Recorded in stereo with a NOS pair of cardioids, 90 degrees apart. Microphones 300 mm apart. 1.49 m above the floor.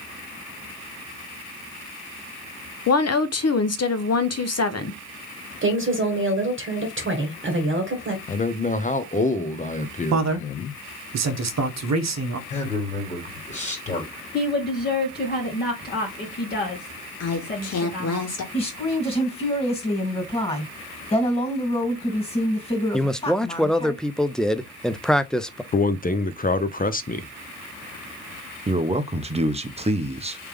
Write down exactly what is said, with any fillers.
one oh two instead of one two seven. James was only a little turned of twenty, of a yellow complexion. I don't know how old I appear Father, to him. He sent his thoughts racing up. I had to remember the start. He would deserve to have it knocked off if he does. I can't last. He screamed at him furiously in reply. Then along the road could be seen the figure of... You must watch what other people did and practice... For one thing, the crowd oppressed me. You are welcome to do as you please.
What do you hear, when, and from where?
2.9 s a woman speaking: 60° left, 0.6 m
5.6 s a woman speaking: 45° right, 1.7 m
8.3 s a man speaking: 25° left, 0.8 m
10.1 s a man speaking: 60° right, 0.9 m
12.5 s a man speaking: 25° left, 2.5 m
14.3 s a woman speaking: 30° left, 1.7 m
17.2 s a woman speaking: 60° left, 1.7 m
18.5 s a woman speaking: 20° left, 2.5 m
22.9 s a man speaking: straight ahead, 0.5 m
25.7 s a man speaking: 30° left, 0.5 m
28.7 s a man speaking: 20° right, 0.8 m